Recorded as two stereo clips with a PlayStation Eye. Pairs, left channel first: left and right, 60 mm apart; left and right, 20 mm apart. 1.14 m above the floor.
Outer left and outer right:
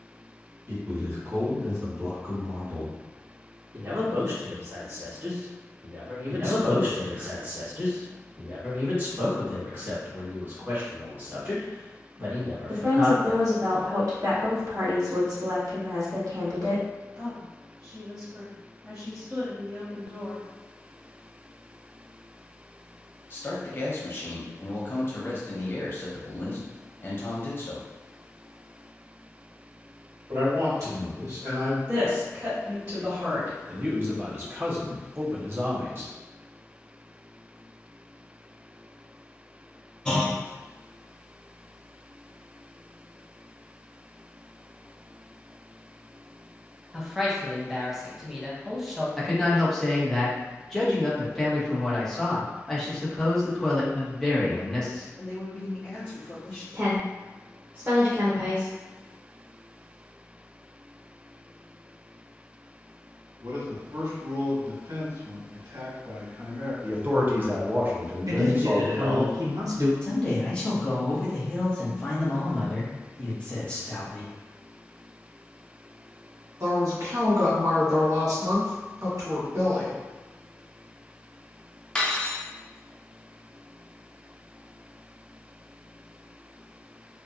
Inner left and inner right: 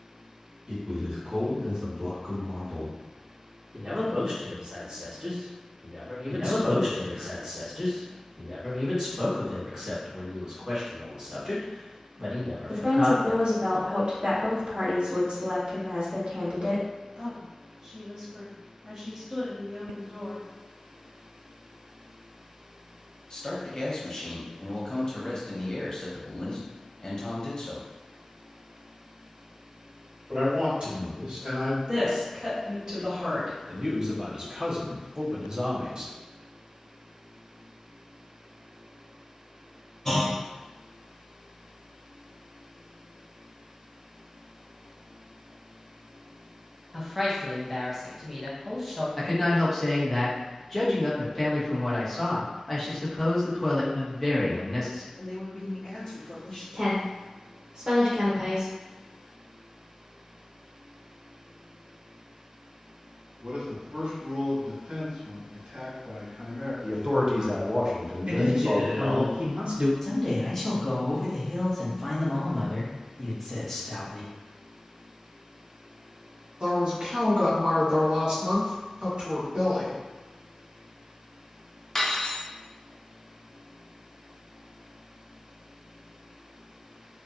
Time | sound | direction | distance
0.7 | a man speaking | 50° right (ahead or behind) | 1.6 m
3.7 | a man speaking | 50° right (ahead or behind) | 1.2 m
6.3 | a man speaking | 40° right (ahead or behind) | 1.7 m
12.7 | a woman speaking | 75° right (ahead or behind) | 0.7 m
17.1 | a woman speaking | 20° right (ahead or behind) | 1.0 m
23.3 | a man speaking | 40° left (ahead or behind) | 0.8 m
30.3 | a man speaking | 70° right (ahead or behind) | 1.4 m
31.9 | a woman speaking | 45° right (ahead or behind) | 1.7 m
33.7 | a man speaking | 40° right (ahead or behind) | 0.6 m
40.0 | a clunk | 15° left (ahead or behind) | 0.5 m
46.9 | a man speaking | 5° right (ahead or behind) | 0.7 m
49.2 | a man speaking | 5° left (ahead or behind) | 0.9 m
55.2 | a woman speaking | 20° left (ahead or behind) | 1.0 m
56.7 | a woman speaking | 35° right (ahead or behind) | 0.6 m
63.4 | a man speaking | 75° right (ahead or behind) | 1.4 m
66.8 | a man speaking | 35° right (ahead or behind) | 0.6 m
68.3 | a man speaking | 70° right (ahead or behind) | 0.6 m
70.0 | a man speaking | 20° left (ahead or behind) | 0.8 m
76.6 | a woman speaking | 60° right (ahead or behind) | 1.2 m
82.0 | cutlery clinking | 15° left (ahead or behind) | 0.5 m